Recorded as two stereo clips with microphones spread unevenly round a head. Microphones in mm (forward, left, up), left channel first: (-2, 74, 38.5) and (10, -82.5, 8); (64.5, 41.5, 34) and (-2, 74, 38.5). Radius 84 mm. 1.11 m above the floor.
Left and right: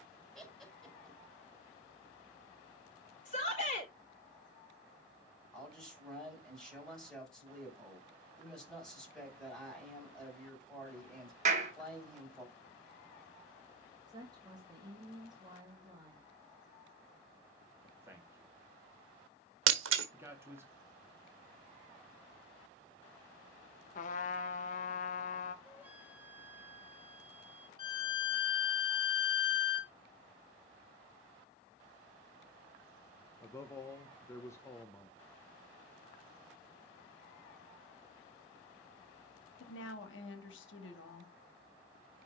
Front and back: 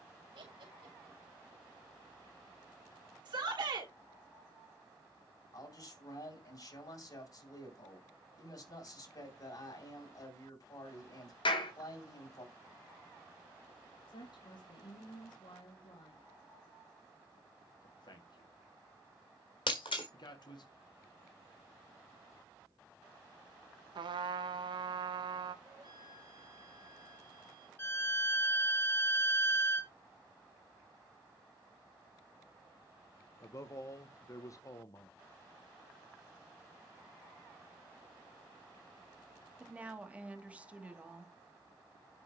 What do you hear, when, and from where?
0.3 s laughter: straight behind, 4 m
3.2 s a shout: 140° left, 4 m
5.5 s a man speaking: 10° left, 6 m
11.4 s a clap: 40° right, 2 m
14.1 s a woman speaking: 20° right, 2.0 m
17.8 s a man speaking: 10° right, 1.8 m
19.7 s breaking glass: 80° right, 1.5 m
23.9 s a trumpet: 140° left, 0.8 m
25.6 s a flute: 175° right, 1.2 m
27.8 s a violin: 35° left, 1.1 m
33.4 s a man speaking: 20° left, 0.8 m
39.6 s a woman speaking: 80° left, 2 m